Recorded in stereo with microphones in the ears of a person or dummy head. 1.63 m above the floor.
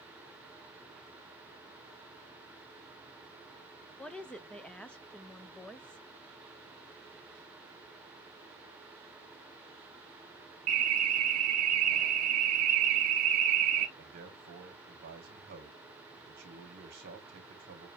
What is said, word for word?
What is it? They asked in one voice. Therefore, advising Hope that you will yourself take the trouble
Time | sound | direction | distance
4.0 | a woman speaking | centre (ahead or behind) | 0.7 m
10.7 | an alarm | 30° right (ahead or behind) | 0.6 m
14.0 | a man speaking | 50° right (ahead or behind) | 2 m